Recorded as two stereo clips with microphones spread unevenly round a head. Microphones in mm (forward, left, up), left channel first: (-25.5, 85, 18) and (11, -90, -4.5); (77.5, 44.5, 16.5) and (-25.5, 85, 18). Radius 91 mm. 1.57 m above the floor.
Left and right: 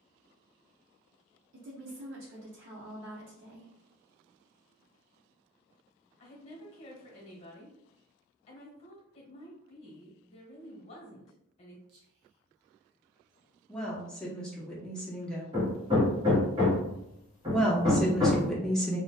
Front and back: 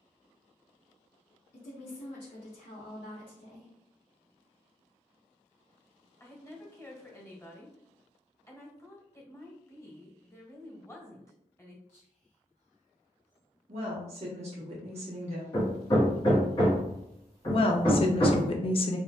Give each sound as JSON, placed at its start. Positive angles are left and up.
{"t": 1.5, "sound": "a woman speaking", "azimuth_deg": -50, "distance_m": 0.6}
{"t": 6.2, "sound": "a woman speaking", "azimuth_deg": 45, "distance_m": 1.2}
{"t": 11.9, "sound": "whispering", "azimuth_deg": -70, "distance_m": 0.7}
{"t": 13.7, "sound": "a woman speaking", "azimuth_deg": -175, "distance_m": 0.7}
{"t": 15.5, "sound": "hammering", "azimuth_deg": -15, "distance_m": 1.0}
{"t": 17.5, "sound": "a woman speaking", "azimuth_deg": 15, "distance_m": 0.5}